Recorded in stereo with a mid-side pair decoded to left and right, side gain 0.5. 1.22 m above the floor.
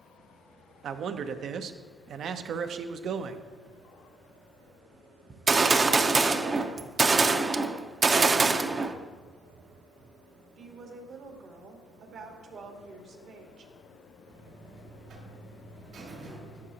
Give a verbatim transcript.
I wondered at this and asked her if she was going. She was a little girl, about twelve years of age.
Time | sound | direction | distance
0.8 | a man speaking | 55° right | 0.7 m
5.3 | a gunshot | 35° right | 0.7 m
10.6 | a woman speaking | 65° right | 1.7 m
14.3 | a buzzer | 65° right | 2.5 m